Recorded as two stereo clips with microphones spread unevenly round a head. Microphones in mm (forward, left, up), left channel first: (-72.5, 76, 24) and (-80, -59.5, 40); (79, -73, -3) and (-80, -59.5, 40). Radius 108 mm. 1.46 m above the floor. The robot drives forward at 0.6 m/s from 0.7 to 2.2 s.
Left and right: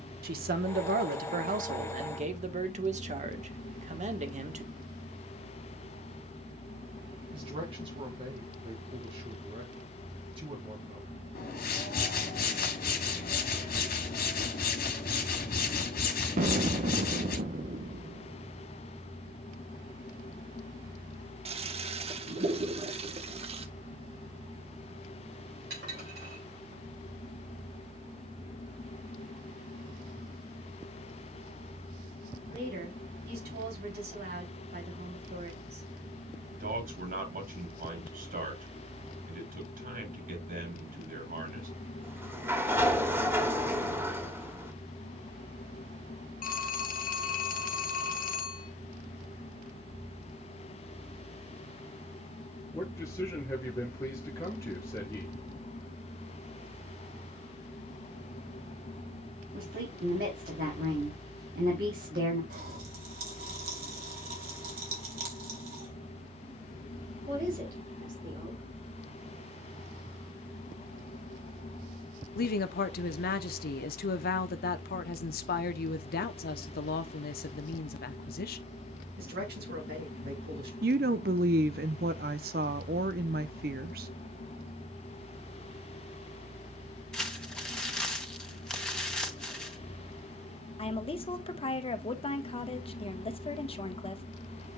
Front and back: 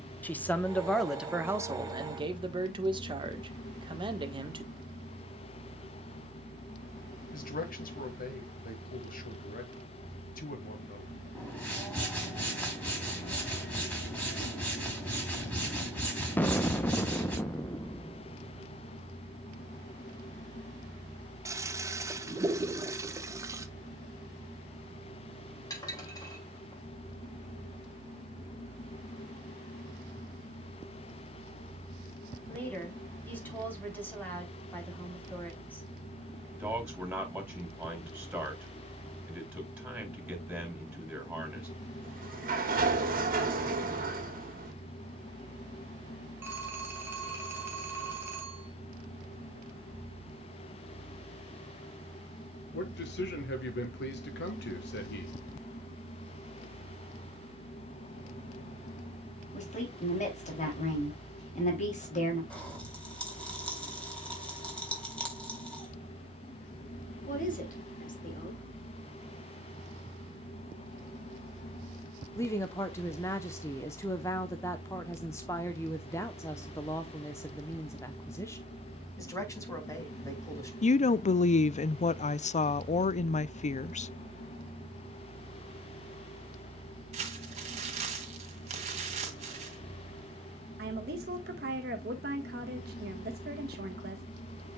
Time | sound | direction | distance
0.2 | a man speaking | 85° right | 1.2 m
7.3 | a man speaking | 30° right | 2.0 m
11.3 | a whoosh | 85° left | 1.9 m
16.4 | an explosion | 90° right | 0.7 m
21.4 | a toilet flushing | 125° right | 0.9 m
25.7 | dishes clattering | 75° right | 5.5 m
32.5 | a woman speaking | 85° right | 4 m
36.5 | a man speaking | 105° right | 5 m
42.0 | a sliding door | 165° right | 2 m
46.4 | a phone ringing | 105° left | 1.1 m
52.7 | a man speaking | 10° left | 1.4 m
59.5 | a woman speaking | 50° right | 3 m
62.5 | a pop | 90° right | 4 m
67.3 | a woman speaking | 40° right | 3.5 m
72.3 | a woman speaking | 75° left | 0.7 m
79.2 | a man speaking | 75° right | 3 m
80.8 | a woman speaking | 55° right | 0.5 m
87.1 | crumpling | 175° left | 2.0 m
90.8 | a woman speaking | 135° left | 1.3 m